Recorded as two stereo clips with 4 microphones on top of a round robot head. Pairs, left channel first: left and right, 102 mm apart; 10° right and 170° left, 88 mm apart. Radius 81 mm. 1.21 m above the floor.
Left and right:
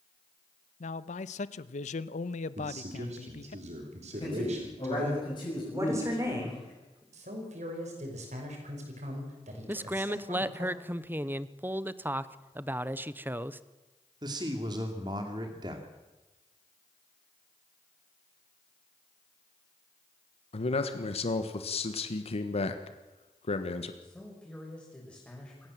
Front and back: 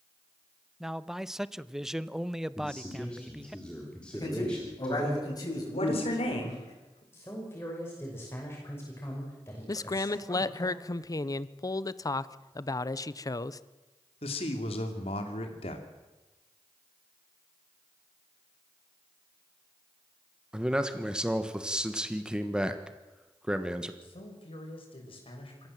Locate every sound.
0.8 s a man speaking: 85° left, 0.7 m
2.5 s a man speaking: 90° right, 3.5 m
4.1 s a man speaking: 35° left, 6 m
5.7 s a woman speaking: 25° right, 4.5 m
7.1 s a man speaking: 80° right, 5.5 m
9.7 s a man speaking: 25° right, 0.8 m
14.2 s a man speaking: 35° right, 2.5 m
20.5 s a man speaking: 90° left, 1.5 m
24.0 s a man speaking: 10° left, 7 m